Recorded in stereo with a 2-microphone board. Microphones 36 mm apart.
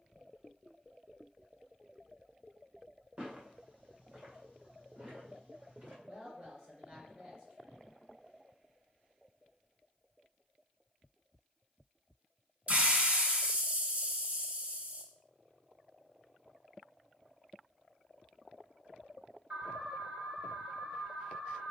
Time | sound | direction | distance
3.2 | footsteps | 35° right (ahead or behind) | 3.5 m
6.1 | a woman speaking | 35° right (ahead or behind) | 3.5 m
12.7 | a hiss | 40° right (ahead or behind) | 1.9 m
19.5 | an alarm | 45° right (ahead or behind) | 2.5 m